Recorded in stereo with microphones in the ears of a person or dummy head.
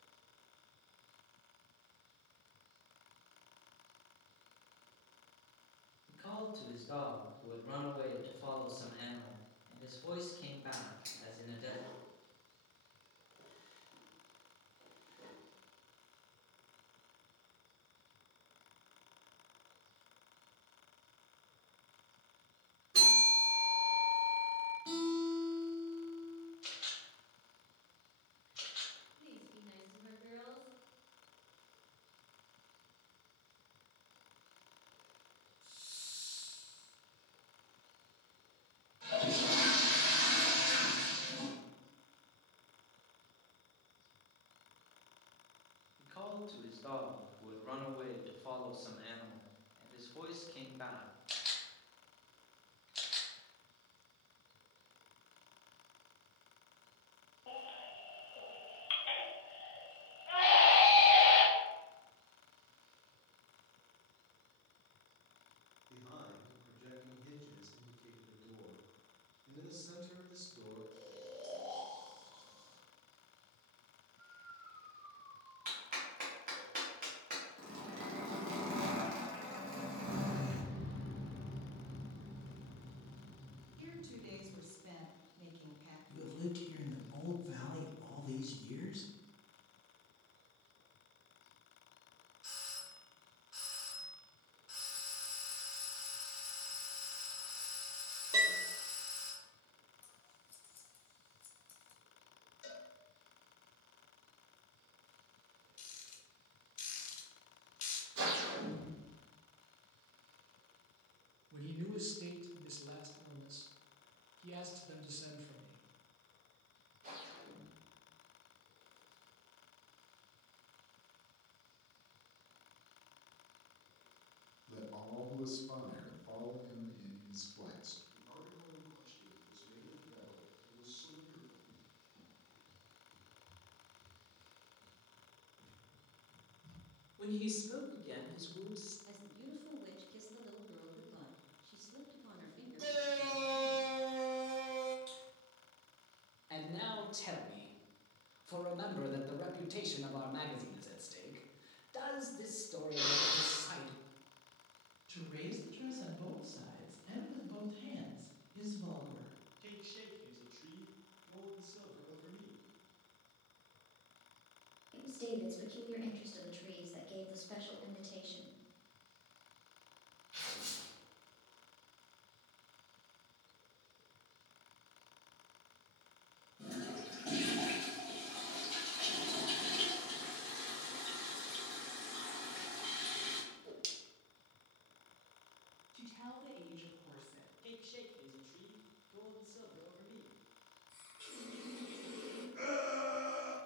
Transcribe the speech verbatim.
He called to his dog, who had run away to follow some animal, and his voice came back as in a desert. Called to his dog, who had run away to follow some animal, and his voice came back. Behind, projecting hinges indicated a door, and in the center of this door, two days were spent making packs. You have lived here in the Old Valley all these years? When he knew his state in his last illness, he asked them to send for me. Let all who aspire follow him in his quest. The article in question was made available. It was so beautiful. When he spoke again, his words... As the beautiful witch kissed the little girl goodbye, she slipped upon her finger. And now tell me, for remember that the reputation of our magazine is at stake, does this story recite to raise the dress on both sides and with both hands is vulgar? Take shape, hazel tree, gold and silver over me. It was David's peculiar interest in the trees that gave the special invitation. To tell the age of corset. Take shape, hazel tree, gold and silver over me.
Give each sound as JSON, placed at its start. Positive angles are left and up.
{"t": 6.1, "sound": "a man speaking", "side_deg": 85, "distance_m": 0.9}
{"t": 10.7, "sound": "a drawer", "side_deg": -45, "distance_m": 1.1}
{"t": 22.9, "sound": "a bell", "side_deg": -65, "distance_m": 1.3}
{"t": 24.9, "sound": "a guitar", "side_deg": -5, "distance_m": 1.1}
{"t": 26.6, "sound": "a camera shutter", "side_deg": 0, "distance_m": 1.1}
{"t": 29.2, "sound": "a woman speaking", "side_deg": -40, "distance_m": 1.0}
{"t": 35.6, "sound": "a hiss", "side_deg": -70, "distance_m": 1.6}
{"t": 39.0, "sound": "a toilet flushing", "side_deg": -55, "distance_m": 1.0}
{"t": 46.0, "sound": "a man speaking", "side_deg": 5, "distance_m": 0.6}
{"t": 51.3, "sound": "a camera shutter", "side_deg": 0, "distance_m": 0.6}
{"t": 57.5, "sound": "a baby crying", "side_deg": 60, "distance_m": 0.6}
{"t": 65.9, "sound": "a man speaking", "side_deg": -75, "distance_m": 1.4}
{"t": 70.9, "sound": "snoring", "side_deg": -10, "distance_m": 1.0}
{"t": 75.7, "sound": "a clap", "side_deg": -40, "distance_m": 0.7}
{"t": 77.6, "sound": "a zipper", "side_deg": -60, "distance_m": 0.8}
{"t": 80.0, "sound": "an explosion", "side_deg": -70, "distance_m": 1.6}
{"t": 83.8, "sound": "a woman speaking", "side_deg": -85, "distance_m": 0.7}
{"t": 86.1, "sound": "a man speaking", "side_deg": 80, "distance_m": 1.1}
{"t": 92.4, "sound": "a doorbell", "side_deg": 0, "distance_m": 1.1}
{"t": 98.3, "sound": "a piano", "side_deg": -20, "distance_m": 0.6}
{"t": 100.0, "sound": "scissors", "side_deg": 10, "distance_m": 0.5}
{"t": 102.6, "sound": "a cowbell", "side_deg": 70, "distance_m": 0.7}
{"t": 105.8, "sound": "a rattle", "side_deg": 40, "distance_m": 0.6}
{"t": 108.2, "sound": "a whoosh", "side_deg": -60, "distance_m": 0.6}
{"t": 111.5, "sound": "a man speaking", "side_deg": -60, "distance_m": 0.6}
{"t": 117.0, "sound": "a whoosh", "side_deg": -40, "distance_m": 0.5}
{"t": 124.7, "sound": "a man speaking", "side_deg": 80, "distance_m": 1.0}
{"t": 128.1, "sound": "a man speaking", "side_deg": -70, "distance_m": 1.2}
{"t": 131.7, "sound": "a cupboard door", "side_deg": -50, "distance_m": 0.9}
{"t": 137.2, "sound": "a woman speaking", "side_deg": 65, "distance_m": 0.8}
{"t": 139.1, "sound": "a woman speaking", "side_deg": -70, "distance_m": 0.6}
{"t": 142.8, "sound": "a shout", "side_deg": -70, "distance_m": 0.5}
{"t": 145.1, "sound": "a buzzer", "side_deg": -30, "distance_m": 1.0}
{"t": 146.5, "sound": "a man speaking", "side_deg": 20, "distance_m": 0.6}
{"t": 152.9, "sound": "a drill", "side_deg": 0, "distance_m": 0.8}
{"t": 155.1, "sound": "a woman speaking", "side_deg": -80, "distance_m": 1.3}
{"t": 159.6, "sound": "a man speaking", "side_deg": -50, "distance_m": 1.1}
{"t": 164.9, "sound": "a woman speaking", "side_deg": -5, "distance_m": 0.9}
{"t": 170.3, "sound": "tearing paper", "side_deg": -65, "distance_m": 1.2}
{"t": 176.6, "sound": "a toilet flushing", "side_deg": -5, "distance_m": 1.3}
{"t": 183.5, "sound": "a whoosh", "side_deg": -45, "distance_m": 0.6}
{"t": 185.9, "sound": "a woman speaking", "side_deg": -75, "distance_m": 1.5}
{"t": 187.6, "sound": "a man speaking", "side_deg": 45, "distance_m": 0.7}
{"t": 190.9, "sound": "a running tap", "side_deg": -15, "distance_m": 1.0}
{"t": 192.5, "sound": "a shout", "side_deg": -40, "distance_m": 0.8}